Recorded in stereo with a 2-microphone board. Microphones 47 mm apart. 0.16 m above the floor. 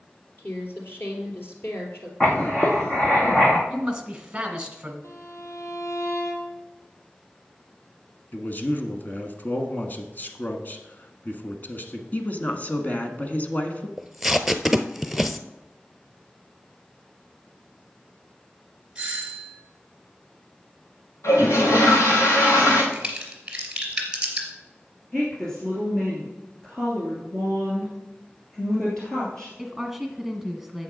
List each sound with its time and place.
0.4 s a woman speaking: 55° left (ahead or behind), 3 m
2.2 s writing: 10° left (ahead or behind), 2 m
3.7 s a man speaking: 15° right (ahead or behind), 1.7 m
5.0 s a violin: 65° left (ahead or behind), 2.5 m
8.3 s a man speaking: 40° left (ahead or behind), 1.3 m
12.1 s a woman speaking: 30° left (ahead or behind), 1.4 m
14.0 s tape being pulled: centre (ahead or behind), 0.7 m
18.9 s a doorbell: 20° right (ahead or behind), 3 m
21.2 s a toilet flushing: 75° left (ahead or behind), 5 m
22.9 s a crack: 20° right (ahead or behind), 2.5 m
25.1 s a woman speaking: 10° left (ahead or behind), 3 m
29.6 s a woman speaking: 5° right (ahead or behind), 1.6 m